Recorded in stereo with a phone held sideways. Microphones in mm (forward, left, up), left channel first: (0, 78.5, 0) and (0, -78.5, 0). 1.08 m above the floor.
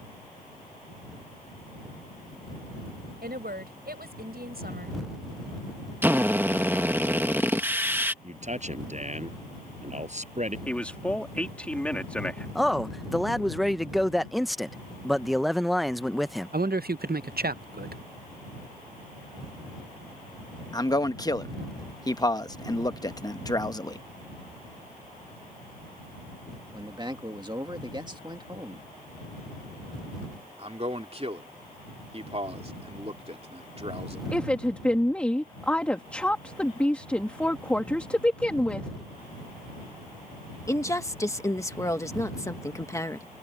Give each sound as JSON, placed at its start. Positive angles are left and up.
{"t": 3.2, "sound": "a woman speaking", "side_deg": -85}
{"t": 6.0, "sound": "a drill", "side_deg": -15}
{"t": 8.2, "sound": "a man speaking", "side_deg": -50}
{"t": 10.7, "sound": "a man speaking", "side_deg": 5}
{"t": 12.6, "sound": "a man speaking", "side_deg": 0}
{"t": 16.5, "sound": "a man speaking", "side_deg": -80}
{"t": 20.7, "sound": "a man speaking", "side_deg": 25}
{"t": 26.7, "sound": "a man speaking", "side_deg": -30}
{"t": 30.6, "sound": "a man speaking", "side_deg": -40}
{"t": 34.3, "sound": "a woman speaking", "side_deg": 5}
{"t": 40.7, "sound": "a woman speaking", "side_deg": 20}